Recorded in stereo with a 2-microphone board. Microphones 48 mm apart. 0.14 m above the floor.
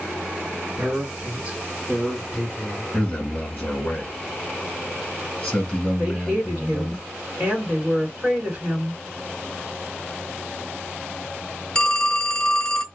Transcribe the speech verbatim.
Error eight four eight one. And then runs our way. Said the young man. They hated him, and they were afraid of him.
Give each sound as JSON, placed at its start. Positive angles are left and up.
{"t": 0.8, "sound": "a man speaking", "side_deg": -40, "distance_m": 1.8}
{"t": 2.9, "sound": "a man speaking", "side_deg": 15, "distance_m": 1.2}
{"t": 6.0, "sound": "a woman speaking", "side_deg": -20, "distance_m": 2.0}
{"t": 11.8, "sound": "a phone ringing", "side_deg": 15, "distance_m": 0.9}